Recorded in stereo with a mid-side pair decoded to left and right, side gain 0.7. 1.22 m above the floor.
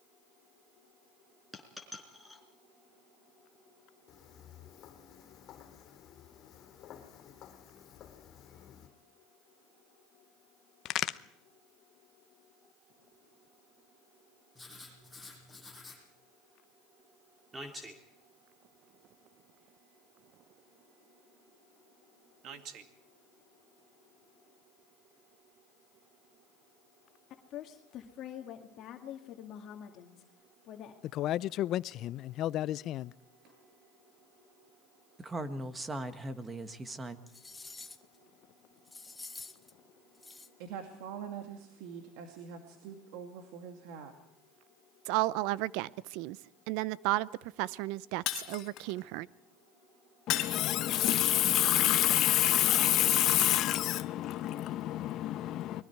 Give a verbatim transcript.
ninety, ninety. At first, the fray went badly for the Mohammedans, for that... The coadjutor went to him and held out his hand. The cardinal sighed heavily as he signed. It had fallen at his feet as he had stooped over for his hat. It's all I'll ever get, it seems. And then the thought of the professor and his deaths overcame her.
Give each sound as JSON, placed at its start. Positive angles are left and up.
{"t": 1.5, "sound": "a dropped coin", "azimuth_deg": 0, "distance_m": 4.0}
{"t": 4.1, "sound": "footsteps", "azimuth_deg": 45, "distance_m": 4.0}
{"t": 10.8, "sound": "a crack", "azimuth_deg": 50, "distance_m": 0.8}
{"t": 14.6, "sound": "writing", "azimuth_deg": 0, "distance_m": 8.0}
{"t": 17.5, "sound": "a man speaking", "azimuth_deg": -20, "distance_m": 2.5}
{"t": 22.4, "sound": "a man speaking", "azimuth_deg": -50, "distance_m": 2.5}
{"t": 27.3, "sound": "a woman speaking", "azimuth_deg": 50, "distance_m": 2.0}
{"t": 31.0, "sound": "a man speaking", "azimuth_deg": 50, "distance_m": 0.5}
{"t": 33.5, "sound": "tapping", "azimuth_deg": -55, "distance_m": 9.5}
{"t": 35.2, "sound": "a woman speaking", "azimuth_deg": -20, "distance_m": 1.7}
{"t": 37.3, "sound": "cutlery clinking", "azimuth_deg": 10, "distance_m": 1.3}
{"t": 40.6, "sound": "a woman speaking", "azimuth_deg": -70, "distance_m": 2.5}
{"t": 45.0, "sound": "a woman speaking", "azimuth_deg": -70, "distance_m": 0.6}
{"t": 48.3, "sound": "breaking glass", "azimuth_deg": 55, "distance_m": 2.5}
{"t": 50.3, "sound": "a running tap", "azimuth_deg": 50, "distance_m": 0.8}